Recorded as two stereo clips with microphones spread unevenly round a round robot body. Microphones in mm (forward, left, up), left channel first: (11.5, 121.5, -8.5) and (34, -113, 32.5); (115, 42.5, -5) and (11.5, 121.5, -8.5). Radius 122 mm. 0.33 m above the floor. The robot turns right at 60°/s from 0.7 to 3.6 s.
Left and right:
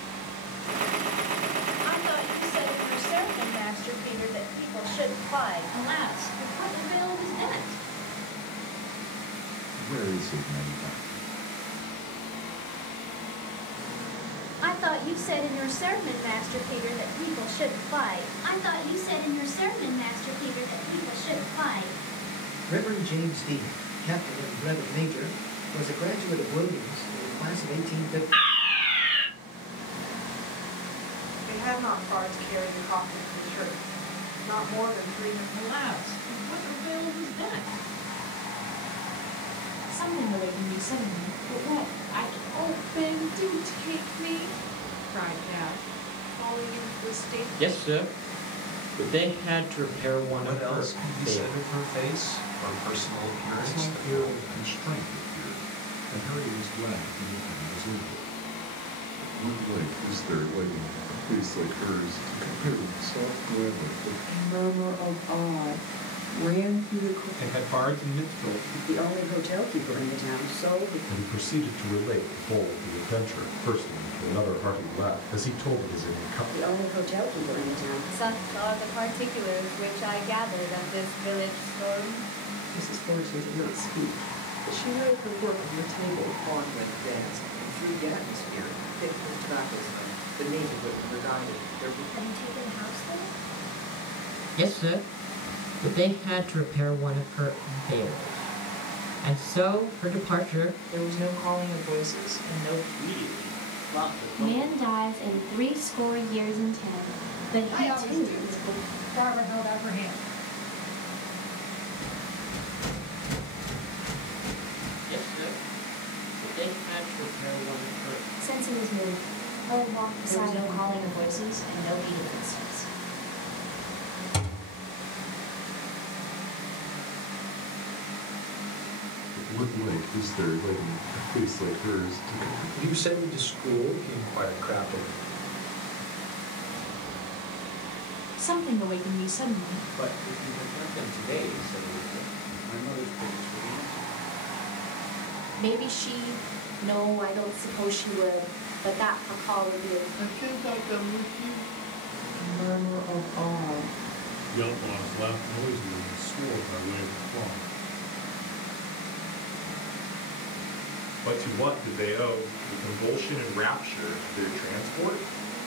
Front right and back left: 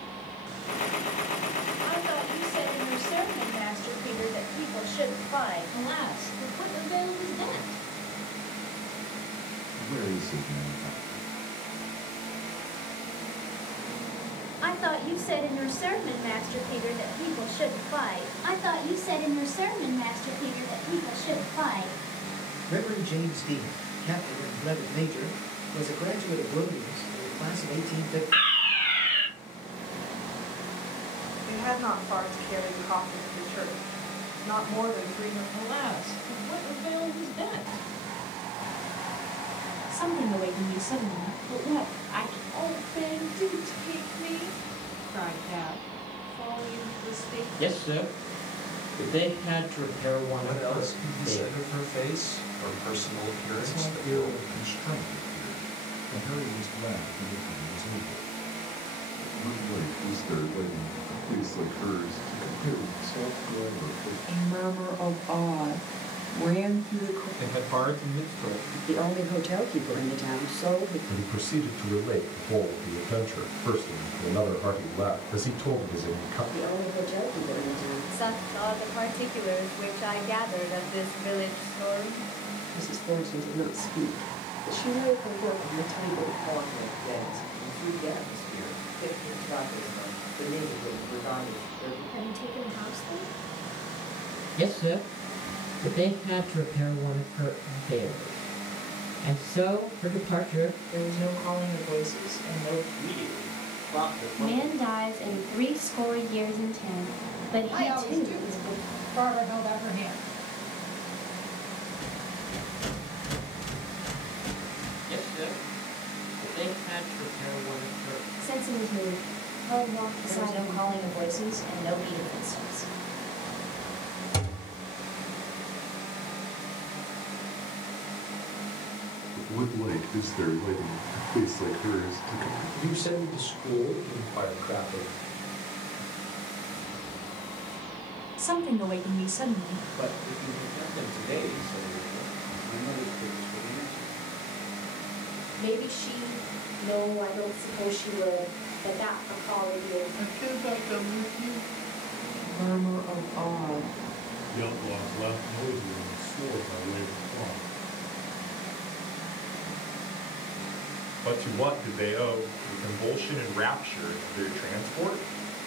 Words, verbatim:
I thought you said in your sermon, Master Peter, that people shouldn't fight. Alas, the Portland Railroad is dead. Where is his manufacturer? I thought you said in your sermon, Master Peter, that people shouldn't fight. I thought you said in your sermon, Master Peter, that people shouldn't fight. Reverend James Dean, Captain and Brevet Major, was a graduate of Williams in the class of eighteen fifty. They had not far to carry the coffin to the church. Not more than three minutes. Alas, the Portland Railroad was dead. Something awakened me suddenly, but what? I Oh, Ben, do take me, cried Dad, falling into the state. Yes, sir. But they had to repair one of her. What else could be said of her face or personal appearance? It's like ill constraint appeared, and Harry was glad to get him as equal. One day he started waiting for a face like hers to compare with himself forever. A murmur of awe ran through the court. They had barred the minstrel, the only hotel keeper in the town, so... And he proceeded to relate the whole of the adventure, bursting into another hearty laugh as he told it as in company. The only hotel keeper in the town. Such are the particulars which I gathered of this village storm. Missus Thornton did not speak, but she laid her work on the table, pouring with breads, and through the atmosphere, thick with tobacco smoke, the neighborhood resounded. Have you taken the house then? Yes, sir. But they had to repair one of her affairs. And so, her departure... There was no calling of voices, and no immediately. Man dies at three score years and ten, but he I too is... Barbara held out her hand. Yes, sir. But they had to repair one of her... Sensing was moved. Oh, walk beside There was no calling of voices, and no beat of footsteps. What light is there like a face like hers to come? You sent me to school, he inquired craftily. Something awakened me suddenly. But if you had met them today, said Elizabeth, my mother's purpose would answer. Maybe she, no, I don't suppose she would, but that for Paul would be. I can't I come with you? A murmur of awe. The outlaws laughed noisily and swore by way of applause. But to what did they owe the convulsion and rapture of their transport?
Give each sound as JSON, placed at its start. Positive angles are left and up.
{"t": 1.8, "sound": "a woman speaking", "azimuth_deg": -80, "distance_m": 1.8}
{"t": 5.7, "sound": "a woman speaking", "azimuth_deg": -35, "distance_m": 1.6}
{"t": 9.8, "sound": "a man speaking", "azimuth_deg": 170, "distance_m": 0.9}
{"t": 14.6, "sound": "a woman speaking", "azimuth_deg": 5, "distance_m": 0.9}
{"t": 18.4, "sound": "a woman speaking", "azimuth_deg": 75, "distance_m": 2.5}
{"t": 22.7, "sound": "a man speaking", "azimuth_deg": 135, "distance_m": 1.3}
{"t": 28.3, "sound": "a fire alarm", "azimuth_deg": 35, "distance_m": 2.5}
{"t": 31.5, "sound": "a woman speaking", "azimuth_deg": 80, "distance_m": 1.9}
{"t": 35.5, "sound": "a woman speaking", "azimuth_deg": 55, "distance_m": 3.5}
{"t": 39.9, "sound": "a woman speaking", "azimuth_deg": 65, "distance_m": 1.7}
{"t": 42.5, "sound": "a woman speaking", "azimuth_deg": -135, "distance_m": 1.1}
{"t": 47.6, "sound": "a man speaking", "azimuth_deg": -50, "distance_m": 1.0}
{"t": 50.4, "sound": "a man speaking", "azimuth_deg": 25, "distance_m": 1.9}
{"t": 53.6, "sound": "a man speaking", "azimuth_deg": 20, "distance_m": 2.0}
{"t": 59.2, "sound": "a man speaking", "azimuth_deg": -90, "distance_m": 0.9}
{"t": 64.3, "sound": "a woman speaking", "azimuth_deg": 60, "distance_m": 1.9}
{"t": 67.4, "sound": "a man speaking", "azimuth_deg": 75, "distance_m": 3.0}
{"t": 68.9, "sound": "a woman speaking", "azimuth_deg": 55, "distance_m": 1.9}
{"t": 71.1, "sound": "a man speaking", "azimuth_deg": 65, "distance_m": 3.5}
{"t": 76.5, "sound": "a woman speaking", "azimuth_deg": -70, "distance_m": 1.3}
{"t": 78.1, "sound": "a woman speaking", "azimuth_deg": 30, "distance_m": 1.1}
{"t": 82.7, "sound": "a woman speaking", "azimuth_deg": 80, "distance_m": 2.0}
{"t": 86.5, "sound": "a woman speaking", "azimuth_deg": -75, "distance_m": 1.1}
{"t": 92.1, "sound": "a woman speaking", "azimuth_deg": 75, "distance_m": 3.0}
{"t": 94.6, "sound": "a man speaking", "azimuth_deg": -80, "distance_m": 1.5}
{"t": 100.9, "sound": "a woman speaking", "azimuth_deg": -70, "distance_m": 1.5}
{"t": 103.0, "sound": "a man speaking", "azimuth_deg": 75, "distance_m": 2.5}
{"t": 104.4, "sound": "a woman speaking", "azimuth_deg": 65, "distance_m": 2.0}
{"t": 107.7, "sound": "a woman speaking", "azimuth_deg": 115, "distance_m": 1.7}
{"t": 111.9, "sound": "a rattle", "azimuth_deg": 50, "distance_m": 3.0}
{"t": 115.1, "sound": "a man speaking", "azimuth_deg": 65, "distance_m": 2.0}
{"t": 118.4, "sound": "a woman speaking", "azimuth_deg": -130, "distance_m": 1.4}
{"t": 120.3, "sound": "a woman speaking", "azimuth_deg": 75, "distance_m": 1.8}
{"t": 124.3, "sound": "a thud", "azimuth_deg": 25, "distance_m": 1.6}
{"t": 129.4, "sound": "a man speaking", "azimuth_deg": 35, "distance_m": 1.8}
{"t": 132.8, "sound": "a man speaking", "azimuth_deg": -65, "distance_m": 1.1}
{"t": 138.4, "sound": "a woman speaking", "azimuth_deg": 100, "distance_m": 1.0}
{"t": 140.0, "sound": "a man speaking", "azimuth_deg": 140, "distance_m": 1.4}
{"t": 145.6, "sound": "a woman speaking", "azimuth_deg": -100, "distance_m": 1.5}
{"t": 150.2, "sound": "a man speaking", "azimuth_deg": 45, "distance_m": 1.7}
{"t": 152.3, "sound": "a woman speaking", "azimuth_deg": 70, "distance_m": 1.4}
{"t": 154.5, "sound": "a man speaking", "azimuth_deg": -95, "distance_m": 1.2}
{"t": 161.2, "sound": "a man speaking", "azimuth_deg": 70, "distance_m": 2.5}